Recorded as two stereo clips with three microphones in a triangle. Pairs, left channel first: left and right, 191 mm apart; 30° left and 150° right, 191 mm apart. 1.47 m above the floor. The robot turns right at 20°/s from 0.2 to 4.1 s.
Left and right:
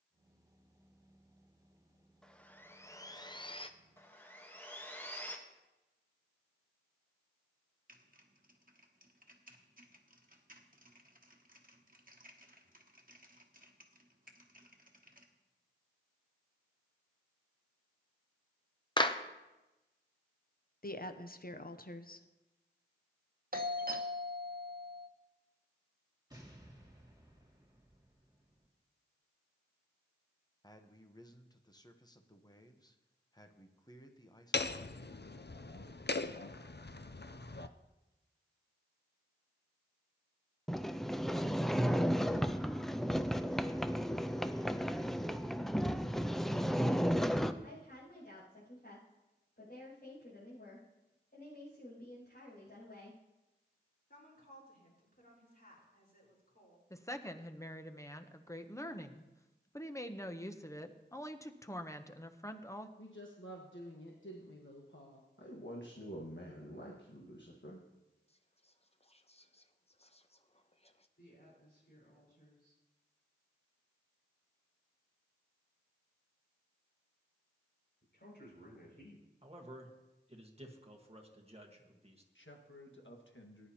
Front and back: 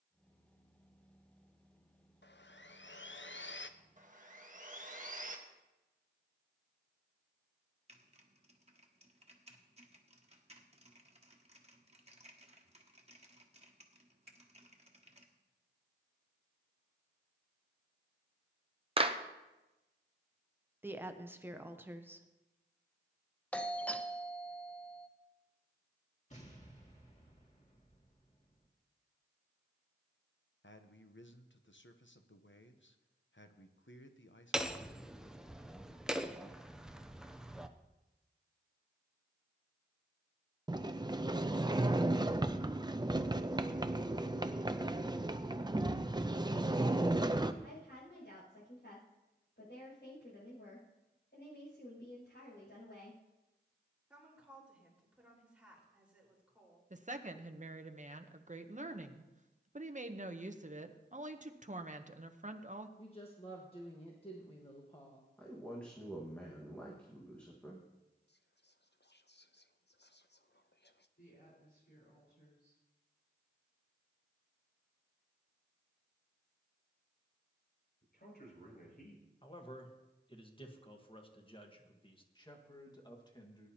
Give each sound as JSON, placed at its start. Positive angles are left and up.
{"t": 2.2, "sound": "sawing", "azimuth_deg": 5, "distance_m": 0.6}
{"t": 4.0, "sound": "sawing", "azimuth_deg": 165, "distance_m": 1.2}
{"t": 7.9, "sound": "typing on a keyboard", "azimuth_deg": -105, "distance_m": 1.3}
{"t": 14.3, "sound": "a finger snap", "azimuth_deg": -175, "distance_m": 1.2}
{"t": 19.0, "sound": "a clap", "azimuth_deg": 155, "distance_m": 0.7}
{"t": 20.8, "sound": "a woman speaking", "azimuth_deg": 130, "distance_m": 0.7}
{"t": 23.5, "sound": "a doorbell", "azimuth_deg": -55, "distance_m": 0.9}
{"t": 26.3, "sound": "an explosion", "azimuth_deg": -20, "distance_m": 2.5}
{"t": 30.6, "sound": "a man speaking", "azimuth_deg": 20, "distance_m": 0.9}
{"t": 34.5, "sound": "hammering", "azimuth_deg": 125, "distance_m": 0.5}
{"t": 40.7, "sound": "a sliding door", "azimuth_deg": 175, "distance_m": 0.5}
{"t": 47.6, "sound": "a woman speaking", "azimuth_deg": 55, "distance_m": 7.0}
{"t": 54.1, "sound": "a woman speaking", "azimuth_deg": 125, "distance_m": 4.5}
{"t": 56.9, "sound": "a woman speaking", "azimuth_deg": 165, "distance_m": 0.8}
{"t": 63.0, "sound": "a woman speaking", "azimuth_deg": 90, "distance_m": 1.3}
{"t": 65.4, "sound": "a man speaking", "azimuth_deg": 115, "distance_m": 1.6}
{"t": 68.3, "sound": "whispering", "azimuth_deg": 40, "distance_m": 0.7}
{"t": 71.2, "sound": "a woman speaking", "azimuth_deg": 60, "distance_m": 5.0}
{"t": 78.0, "sound": "a man speaking", "azimuth_deg": 65, "distance_m": 6.0}
{"t": 79.4, "sound": "a man speaking", "azimuth_deg": -35, "distance_m": 1.4}
{"t": 82.3, "sound": "a man speaking", "azimuth_deg": 95, "distance_m": 1.7}